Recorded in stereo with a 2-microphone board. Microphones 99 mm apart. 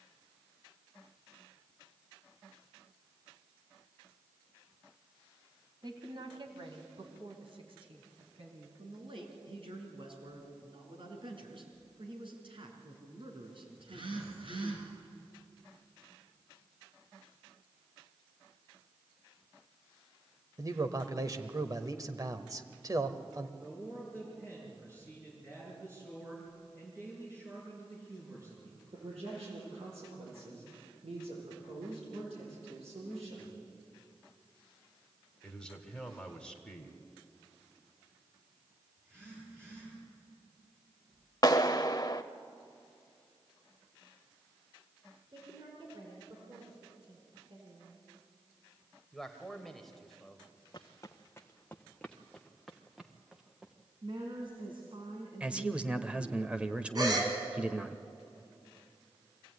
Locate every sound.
5.8 s a woman speaking: 45° right (ahead or behind), 2.5 m; by 8.7 s 70° right (ahead or behind), 3.5 m
8.8 s a man speaking: 60° right (ahead or behind), 4 m
13.8 s a phone buzzing: 60° right (ahead or behind), 3.5 m
20.6 s a man speaking: 35° right (ahead or behind), 1.2 m
23.6 s a man speaking: 25° right (ahead or behind), 6 m
28.9 s a man speaking: 80° right, 10 m
35.4 s a man speaking: 5° left (ahead or behind), 1.7 m
39.0 s a phone buzzing: 20° right (ahead or behind), 8 m
41.4 s a clap: 40° left (ahead or behind), 0.8 m
45.3 s a woman speaking: 50° right (ahead or behind), 3.5 m
49.1 s a man speaking: centre (ahead or behind), 1.6 m
50.7 s footsteps: 40° left (ahead or behind), 1.1 m; by 53.7 s 10° right (ahead or behind), 2 m
54.0 s a woman speaking: 55° right (ahead or behind), 2.5 m
55.4 s a man speaking: 10° right (ahead or behind), 1.0 m
57.0 s a gasp: 40° right (ahead or behind), 3.5 m